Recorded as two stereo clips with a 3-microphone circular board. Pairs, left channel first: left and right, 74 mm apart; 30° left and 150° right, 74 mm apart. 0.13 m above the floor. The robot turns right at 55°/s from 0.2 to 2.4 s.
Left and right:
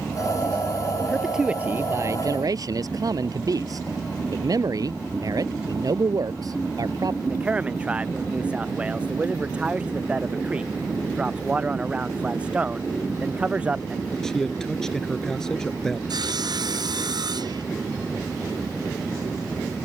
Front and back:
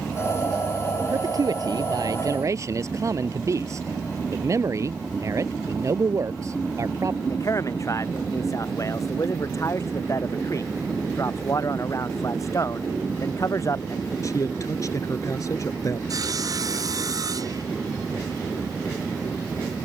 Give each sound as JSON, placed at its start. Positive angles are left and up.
{"t": 1.0, "sound": "a man speaking", "azimuth_deg": 170}
{"t": 7.2, "sound": "a man speaking", "azimuth_deg": -15}
{"t": 14.2, "sound": "a man speaking", "azimuth_deg": 10}
{"t": 16.1, "sound": "sawing", "azimuth_deg": -115}